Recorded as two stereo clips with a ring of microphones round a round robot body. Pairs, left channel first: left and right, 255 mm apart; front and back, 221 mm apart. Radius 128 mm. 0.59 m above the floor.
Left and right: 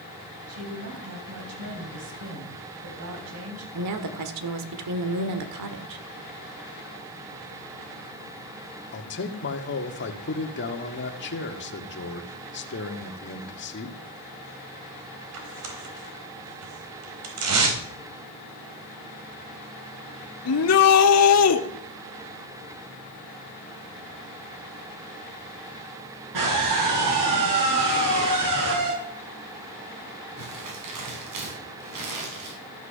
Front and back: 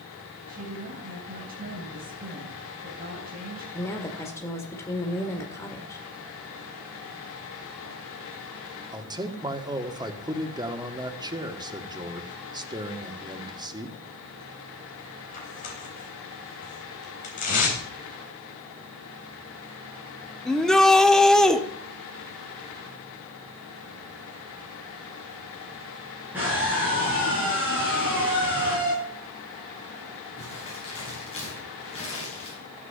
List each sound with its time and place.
0.5 s a woman speaking: 120° right, 3.5 m
3.7 s a woman speaking: 80° right, 1.6 m
8.9 s a man speaking: 115° left, 1.7 m
15.3 s tearing paper: 60° right, 4 m
20.4 s a shout: 85° left, 1.5 m
26.3 s a scream: 95° right, 8.5 m
30.4 s crumpling: 70° right, 6 m